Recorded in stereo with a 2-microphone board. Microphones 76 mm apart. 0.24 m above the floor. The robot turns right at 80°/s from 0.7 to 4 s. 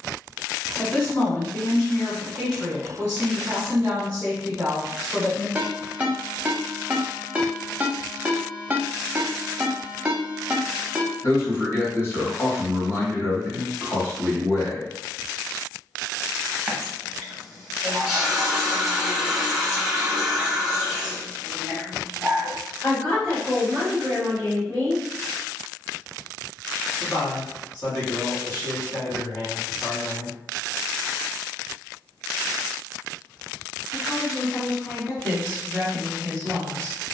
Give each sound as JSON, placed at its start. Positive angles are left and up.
{"t": 0.8, "sound": "a woman speaking", "side_deg": 20, "distance_m": 1.1}
{"t": 5.5, "sound": "a ringtone", "side_deg": -20, "distance_m": 0.7}
{"t": 11.2, "sound": "a man speaking", "side_deg": 35, "distance_m": 1.2}
{"t": 16.7, "sound": "a running tap", "side_deg": -5, "distance_m": 0.8}
{"t": 22.8, "sound": "a woman speaking", "side_deg": 15, "distance_m": 1.5}
{"t": 27.0, "sound": "a man speaking", "side_deg": 45, "distance_m": 1.8}
{"t": 33.9, "sound": "a woman speaking", "side_deg": 45, "distance_m": 1.3}
{"t": 35.2, "sound": "a woman speaking", "side_deg": 15, "distance_m": 1.3}